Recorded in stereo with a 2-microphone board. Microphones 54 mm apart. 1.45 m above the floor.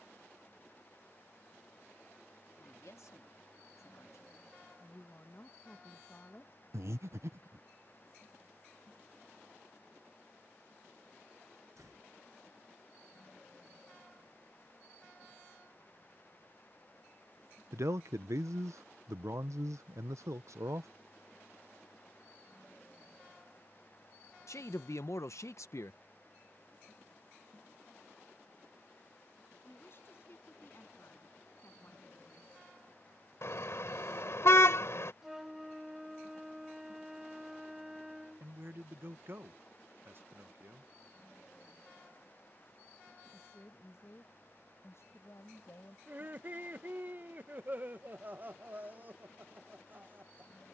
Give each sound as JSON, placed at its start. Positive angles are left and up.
{"t": 2.6, "sound": "a woman speaking", "side_deg": 80}
{"t": 4.8, "sound": "a woman speaking", "side_deg": 45}
{"t": 6.7, "sound": "breathing", "side_deg": -60}
{"t": 11.8, "sound": "a door slam", "side_deg": -90}
{"t": 17.7, "sound": "a man speaking", "side_deg": -70}
{"t": 24.5, "sound": "a man speaking", "side_deg": 70}
{"t": 29.6, "sound": "a woman speaking", "side_deg": 50}
{"t": 33.4, "sound": "a car horn", "side_deg": 60}
{"t": 35.2, "sound": "a flute", "side_deg": -5}
{"t": 38.4, "sound": "a man speaking", "side_deg": -45}
{"t": 43.2, "sound": "a woman speaking", "side_deg": 55}
{"t": 46.1, "sound": "laughter", "side_deg": -35}